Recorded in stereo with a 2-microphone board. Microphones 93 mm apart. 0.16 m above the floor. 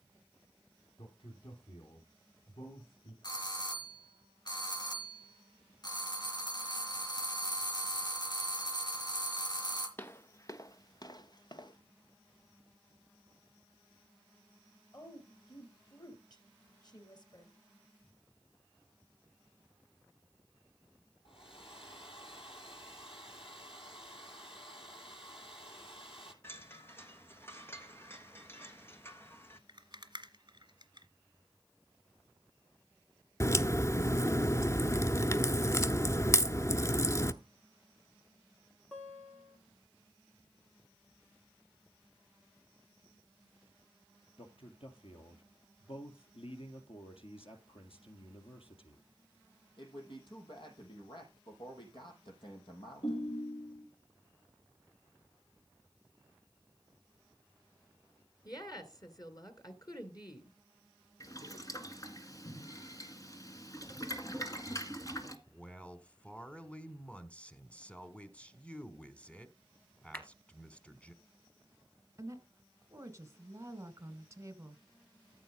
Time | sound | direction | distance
1.0 | a man speaking | 65° left (ahead or behind) | 5.5 m
3.2 | a doorbell | 45° left (ahead or behind) | 3.5 m
10.0 | footsteps | 20° left (ahead or behind) | 0.9 m
14.9 | a woman speaking | 45° left (ahead or behind) | 3.5 m
21.2 | a hair dryer | 65° left (ahead or behind) | 2.5 m
26.4 | a chime | 25° left (ahead or behind) | 1.4 m
29.7 | a rattle | 45° right (ahead or behind) | 1.5 m
33.4 | a crack | 30° left (ahead or behind) | 0.7 m
38.9 | a guitar | centre (ahead or behind) | 8 m
44.4 | a man speaking | 70° left (ahead or behind) | 3 m
49.8 | a man speaking | 55° left (ahead or behind) | 5 m
53.0 | a ringtone | 65° left (ahead or behind) | 3 m
58.5 | a woman speaking | 45° left (ahead or behind) | 2.5 m
61.2 | boiling | 40° left (ahead or behind) | 2 m
65.5 | a man speaking | 15° left (ahead or behind) | 1.2 m
70.1 | a clap | 20° left (ahead or behind) | 1.5 m
72.2 | a woman speaking | 30° right (ahead or behind) | 1.6 m